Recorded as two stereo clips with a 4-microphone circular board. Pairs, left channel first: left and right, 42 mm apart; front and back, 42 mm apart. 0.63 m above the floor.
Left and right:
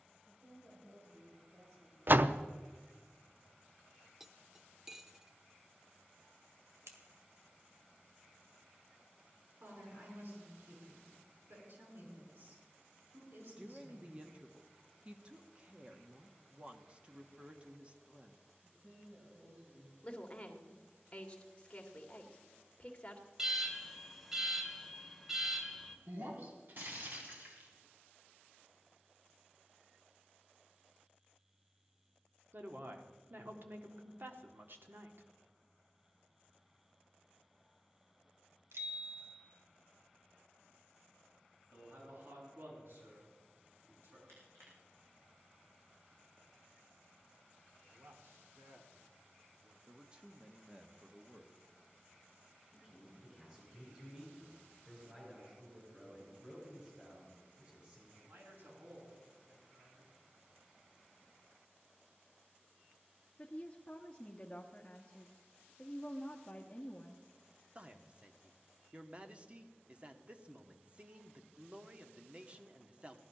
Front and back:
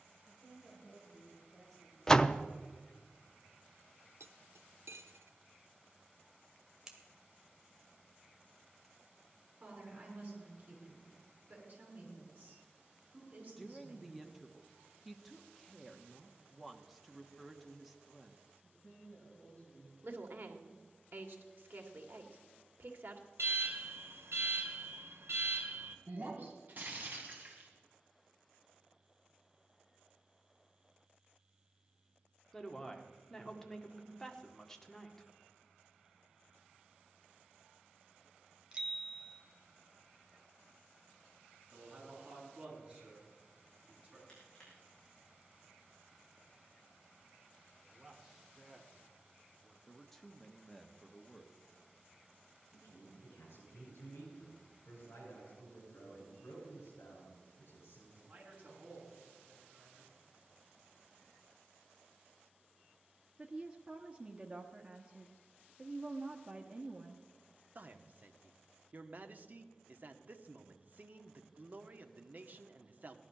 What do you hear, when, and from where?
0.2 s a woman speaking: 80° right, 8 m
2.1 s a door slam: 65° right, 0.6 m
4.2 s cutlery clinking: 170° right, 0.7 m
6.9 s scissors: 100° right, 2.0 m
9.6 s a woman speaking: 125° right, 7 m
13.6 s a woman speaking: 90° right, 1.2 m
18.6 s a woman speaking: 50° right, 4 m
20.0 s a woman speaking: 155° left, 2.0 m
23.4 s an alarm: 170° right, 1.4 m
26.1 s breaking glass: 130° right, 3.5 m
32.5 s a woman speaking: 75° right, 1.7 m
38.7 s a bicycle bell: 110° right, 2 m
41.7 s a man speaking: 115° right, 8 m
44.3 s crushing: 70° right, 6 m
47.8 s a man speaking: 100° right, 2 m
49.9 s a man speaking: 70° right, 1.2 m
52.7 s a man speaking: 25° right, 8 m
58.2 s a man speaking: 120° right, 6 m
63.4 s a woman speaking: 135° left, 1.2 m
67.8 s a man speaking: 145° right, 1.2 m